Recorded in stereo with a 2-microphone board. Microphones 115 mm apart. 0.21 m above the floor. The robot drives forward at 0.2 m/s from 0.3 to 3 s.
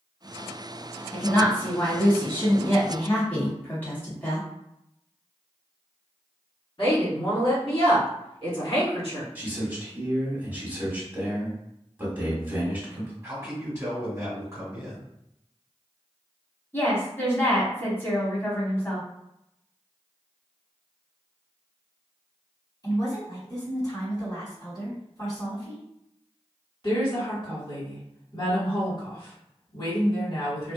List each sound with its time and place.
1.1 s a woman speaking: 20° left (ahead or behind), 1.3 m; by 4.5 s 15° left (ahead or behind), 1.4 m
6.8 s a woman speaking: 45° left (ahead or behind), 2.0 m
9.3 s a man speaking: 15° right (ahead or behind), 1.5 m
13.2 s a man speaking: 25° right (ahead or behind), 1.6 m
16.7 s a woman speaking: 20° left (ahead or behind), 1.0 m
22.8 s a woman speaking: 35° left (ahead or behind), 2.0 m
26.8 s a woman speaking: 45° left (ahead or behind), 1.9 m